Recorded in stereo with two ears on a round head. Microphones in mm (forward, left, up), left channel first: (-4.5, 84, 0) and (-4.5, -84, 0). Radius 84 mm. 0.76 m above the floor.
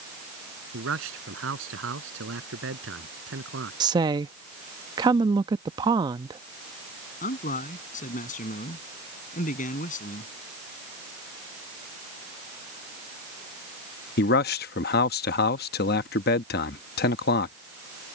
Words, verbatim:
He rushed from house to house till after bedtime, ten o'clock. Say, come and look at the pond. I'll fly, said Master Miller, and began whistling. He rushed from house to house till after bedtime, ten o'clock.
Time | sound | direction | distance
0.7 | a man speaking | 80° right | ?
3.8 | a woman speaking | 20° right (ahead or behind) | ?
7.2 | a man speaking | 45° left (ahead or behind) | ?
14.2 | a man speaking | 55° left (ahead or behind) | ?